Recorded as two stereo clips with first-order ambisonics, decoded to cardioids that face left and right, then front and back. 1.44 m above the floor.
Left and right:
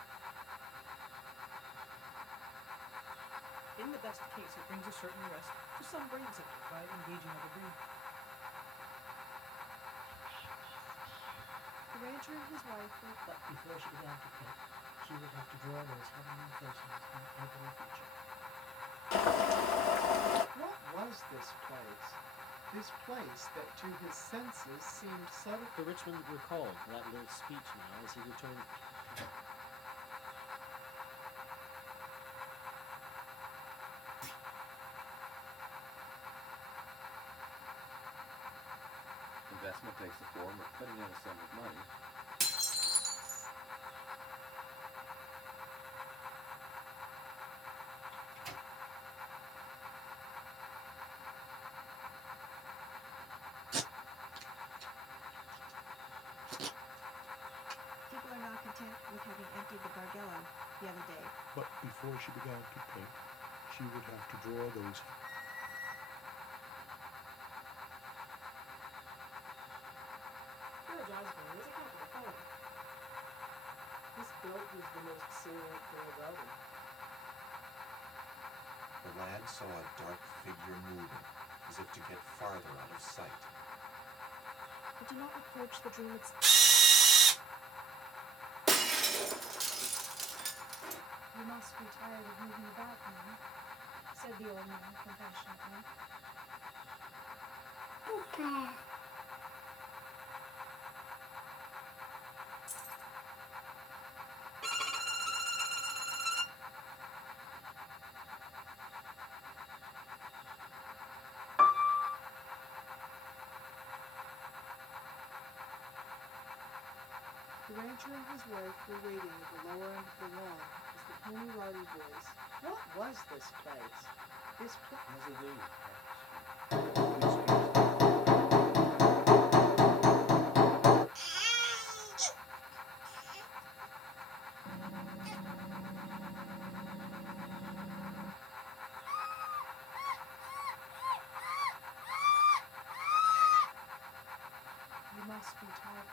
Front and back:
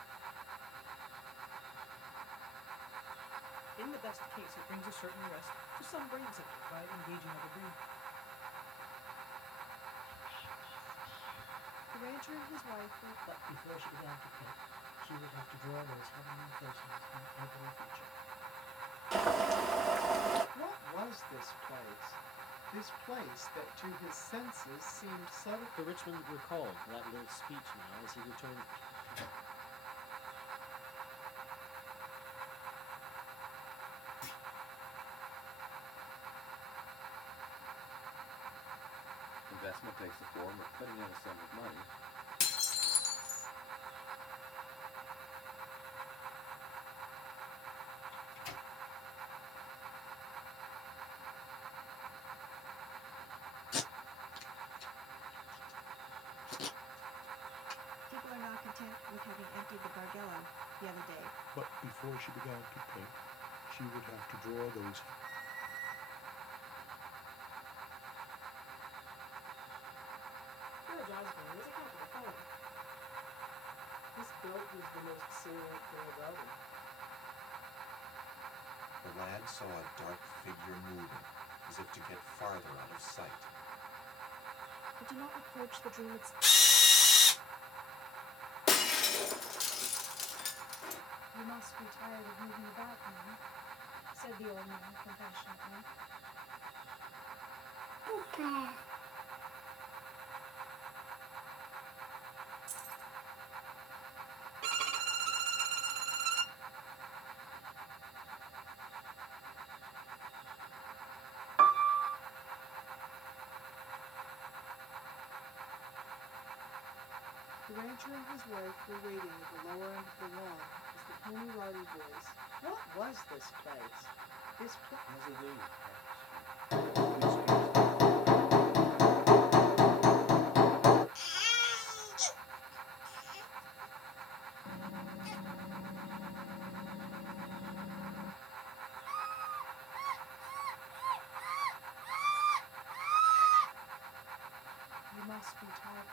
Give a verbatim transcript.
In the best case, it brings a certain rest to some brain center by engaging other brain. The rancher and his wife were... But before she began to pick, she would have to draw those heavenly faces in every feature. What was this place? This place that to his senses seemed subtle... The Richmond recalled that little speech now as he returned... Investment takes the form of putting in a sum of money. People are not content with having emptied the Bargello the other day. But before she began to paint, she would have to draw those... This belt was the most salient thing about him. The lad saw a dark figure moving, as if to get farther out of sight. But do not approach the dream itself. You must be tired of moving about now, said the old man compassionately. Okay. The rancher and his wife were waiting at the lower end of the lawn as the Pony Rider boys... What was this place? This place... As a way You must be tired.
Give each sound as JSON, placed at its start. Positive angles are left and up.
{"t": 3.8, "sound": "a man speaking", "azimuth_deg": 50, "distance_m": 1.4}
{"t": 10.1, "sound": "whispering", "azimuth_deg": -35, "distance_m": 1.3}
{"t": 11.9, "sound": "a woman speaking", "azimuth_deg": -20, "distance_m": 0.8}
{"t": 13.2, "sound": "a man speaking", "azimuth_deg": 5, "distance_m": 3.0}
{"t": 19.1, "sound": "boiling", "azimuth_deg": 100, "distance_m": 1.4}
{"t": 20.6, "sound": "a woman speaking", "azimuth_deg": -30, "distance_m": 2.0}
{"t": 25.8, "sound": "a man speaking", "azimuth_deg": 55, "distance_m": 0.7}
{"t": 28.8, "sound": "a microwave", "azimuth_deg": 5, "distance_m": 3.0}
{"t": 34.2, "sound": "a clunk", "azimuth_deg": 5, "distance_m": 3.0}
{"t": 39.5, "sound": "a man speaking", "azimuth_deg": -25, "distance_m": 3.0}
{"t": 42.4, "sound": "dishes clattering", "azimuth_deg": -10, "distance_m": 1.2}
{"t": 48.1, "sound": "a microwave", "azimuth_deg": -15, "distance_m": 3.5}
{"t": 53.7, "sound": "tape being pulled", "azimuth_deg": -40, "distance_m": 1.9}
{"t": 58.1, "sound": "a woman speaking", "azimuth_deg": 180, "distance_m": 1.3}
{"t": 61.5, "sound": "a man speaking", "azimuth_deg": 50, "distance_m": 0.7}
{"t": 65.2, "sound": "a squeak", "azimuth_deg": 135, "distance_m": 0.9}
{"t": 70.9, "sound": "a woman speaking", "azimuth_deg": -25, "distance_m": 1.2}
{"t": 74.2, "sound": "a woman speaking", "azimuth_deg": -5, "distance_m": 1.7}
{"t": 79.0, "sound": "a man speaking", "azimuth_deg": 5, "distance_m": 2.5}
{"t": 85.0, "sound": "a woman speaking", "azimuth_deg": 110, "distance_m": 0.8}
{"t": 86.4, "sound": "a drill", "azimuth_deg": -40, "distance_m": 0.9}
{"t": 88.7, "sound": "breaking glass", "azimuth_deg": -25, "distance_m": 0.7}
{"t": 91.3, "sound": "a woman speaking", "azimuth_deg": -20, "distance_m": 2.5}
{"t": 98.1, "sound": "a child speaking", "azimuth_deg": 155, "distance_m": 0.9}
{"t": 102.7, "sound": "keys jangling", "azimuth_deg": 155, "distance_m": 1.2}
{"t": 104.6, "sound": "a violin", "azimuth_deg": 175, "distance_m": 1.0}
{"t": 111.6, "sound": "a piano", "azimuth_deg": -175, "distance_m": 1.0}
{"t": 117.7, "sound": "a woman speaking", "azimuth_deg": -30, "distance_m": 2.5}
{"t": 122.6, "sound": "a woman speaking", "azimuth_deg": 0, "distance_m": 1.6}
{"t": 125.1, "sound": "a man speaking", "azimuth_deg": 180, "distance_m": 1.0}
{"t": 126.7, "sound": "hammering", "azimuth_deg": 35, "distance_m": 1.8}
{"t": 131.2, "sound": "a baby crying", "azimuth_deg": -10, "distance_m": 1.6}
{"t": 134.7, "sound": "typing on a keyboard", "azimuth_deg": 0, "distance_m": 3.5}
{"t": 139.1, "sound": "a scream", "azimuth_deg": 125, "distance_m": 1.0}
{"t": 145.1, "sound": "a woman speaking", "azimuth_deg": -15, "distance_m": 2.5}